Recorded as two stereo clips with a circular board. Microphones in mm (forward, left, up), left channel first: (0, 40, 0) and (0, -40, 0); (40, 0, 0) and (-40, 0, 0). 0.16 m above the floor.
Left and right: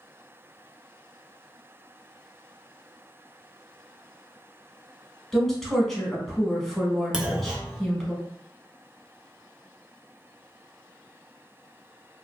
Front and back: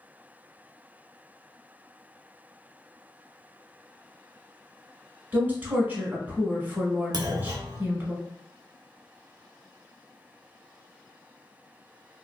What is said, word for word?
Don't torture a poor, forlorn wretch, he implored.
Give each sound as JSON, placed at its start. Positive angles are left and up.
{"t": 5.3, "sound": "a woman speaking", "azimuth_deg": 175, "distance_m": 1.0}
{"t": 7.1, "sound": "a clunk", "azimuth_deg": -165, "distance_m": 0.5}